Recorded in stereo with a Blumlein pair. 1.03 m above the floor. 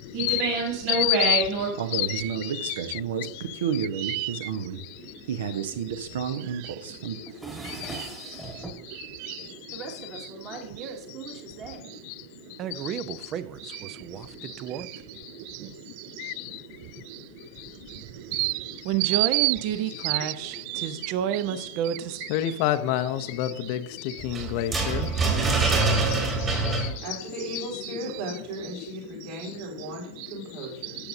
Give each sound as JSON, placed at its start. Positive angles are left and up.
{"t": 0.1, "sound": "a woman speaking", "azimuth_deg": -45, "distance_m": 4.5}
{"t": 1.8, "sound": "a man speaking", "azimuth_deg": -60, "distance_m": 0.9}
{"t": 7.3, "sound": "a drawer", "azimuth_deg": -10, "distance_m": 1.5}
{"t": 9.7, "sound": "a woman speaking", "azimuth_deg": -30, "distance_m": 1.8}
{"t": 12.6, "sound": "a man speaking", "azimuth_deg": -35, "distance_m": 0.6}
{"t": 18.9, "sound": "a woman speaking", "azimuth_deg": -45, "distance_m": 0.8}
{"t": 22.3, "sound": "a man speaking", "azimuth_deg": 45, "distance_m": 0.6}
{"t": 24.2, "sound": "a rattle", "azimuth_deg": -20, "distance_m": 1.9}
{"t": 27.0, "sound": "a woman speaking", "azimuth_deg": -60, "distance_m": 5.0}